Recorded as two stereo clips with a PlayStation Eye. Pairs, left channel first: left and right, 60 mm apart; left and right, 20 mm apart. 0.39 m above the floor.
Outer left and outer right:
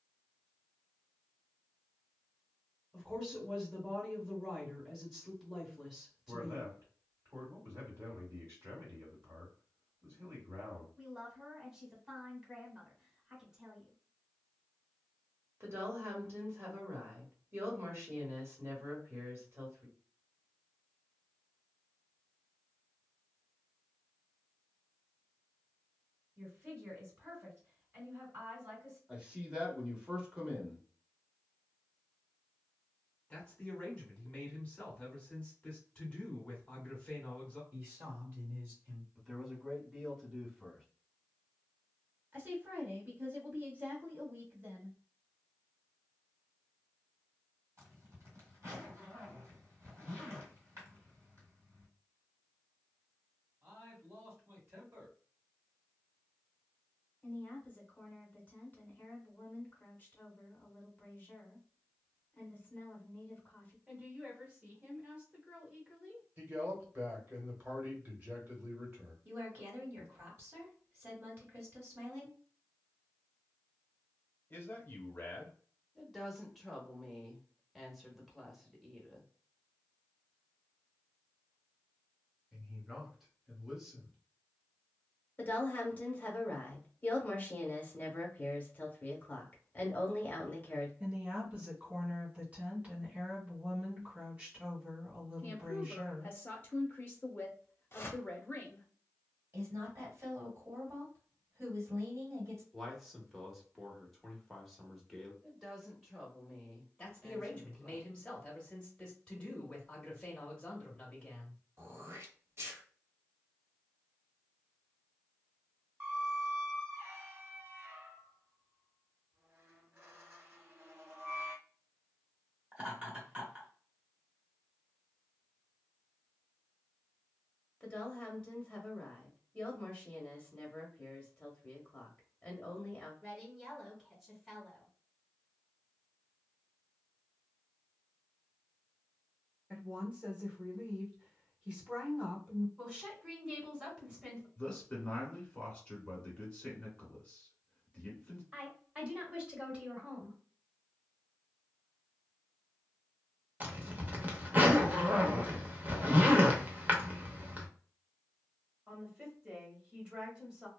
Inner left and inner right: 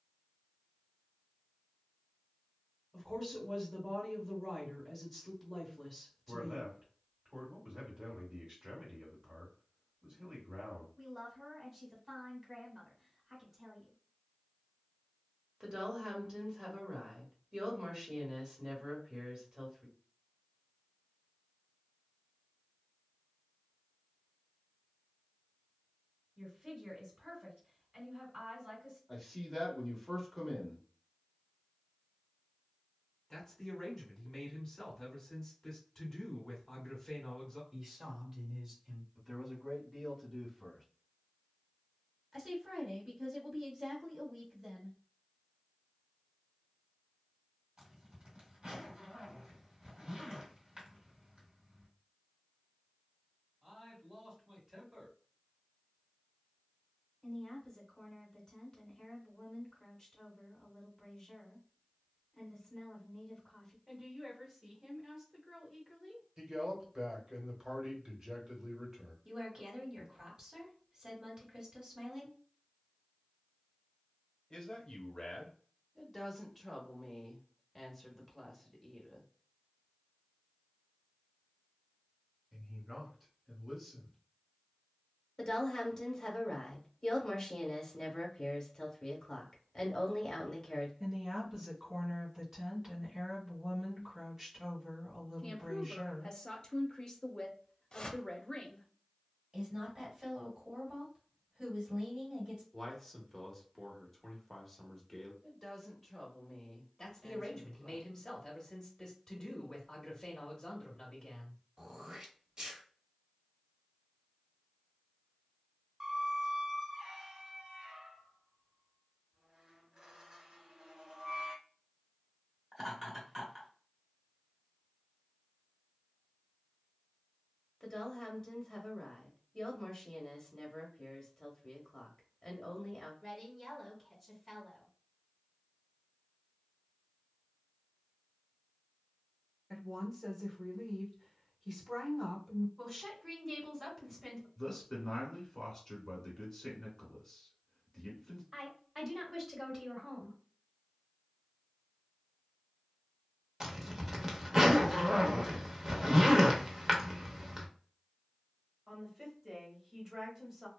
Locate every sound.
2.9 s a woman speaking: centre (ahead or behind), 1.2 m
6.3 s a man speaking: 45° right (ahead or behind), 1.4 m
11.0 s a woman speaking: 10° right (ahead or behind), 1.0 m
15.6 s a woman speaking: 45° right (ahead or behind), 1.3 m
26.4 s a woman speaking: 40° right (ahead or behind), 1.7 m
29.1 s a man speaking: 15° right (ahead or behind), 1.0 m
33.3 s a man speaking: 20° left (ahead or behind), 1.3 m
37.7 s a man speaking: 40° right (ahead or behind), 1.5 m
39.1 s a man speaking: centre (ahead or behind), 1.1 m
42.3 s a woman speaking: 30° right (ahead or behind), 1.1 m
47.8 s a zipper: 55° right (ahead or behind), 1.6 m
53.6 s a man speaking: 40° right (ahead or behind), 1.8 m
57.2 s a woman speaking: 30° left (ahead or behind), 1.2 m
63.9 s a woman speaking: 20° right (ahead or behind), 1.1 m
66.4 s a man speaking: 30° right (ahead or behind), 1.1 m
69.2 s a woman speaking: 40° right (ahead or behind), 1.5 m
74.5 s a man speaking: 40° left (ahead or behind), 0.9 m
76.0 s a woman speaking: centre (ahead or behind), 0.8 m
82.5 s a man speaking: 5° right (ahead or behind), 1.2 m
85.4 s a woman speaking: 30° left (ahead or behind), 0.9 m
91.0 s a woman speaking: 25° right (ahead or behind), 1.7 m
95.4 s a woman speaking: 20° left (ahead or behind), 0.8 m
97.9 s a whoosh: 40° left (ahead or behind), 0.6 m
99.5 s a woman speaking: 50° right (ahead or behind), 1.6 m
102.7 s a man speaking: centre (ahead or behind), 0.9 m
105.4 s a woman speaking: 5° right (ahead or behind), 1.0 m
107.0 s a man speaking: 10° left (ahead or behind), 1.0 m
111.8 s throat clearing: 50° right (ahead or behind), 0.7 m
116.0 s a squeak: 40° right (ahead or behind), 0.8 m
122.7 s laughter: 15° right (ahead or behind), 1.1 m
127.8 s a woman speaking: 15° left (ahead or behind), 0.9 m
133.2 s a woman speaking: 5° right (ahead or behind), 1.7 m
139.7 s a woman speaking: 20° right (ahead or behind), 1.1 m
142.8 s a woman speaking: 10° right (ahead or behind), 1.6 m
144.6 s a man speaking: 20° left (ahead or behind), 1.3 m
148.5 s a woman speaking: 20° right (ahead or behind), 1.2 m
153.6 s a zipper: 30° right (ahead or behind), 0.6 m
158.9 s a woman speaking: 20° right (ahead or behind), 1.1 m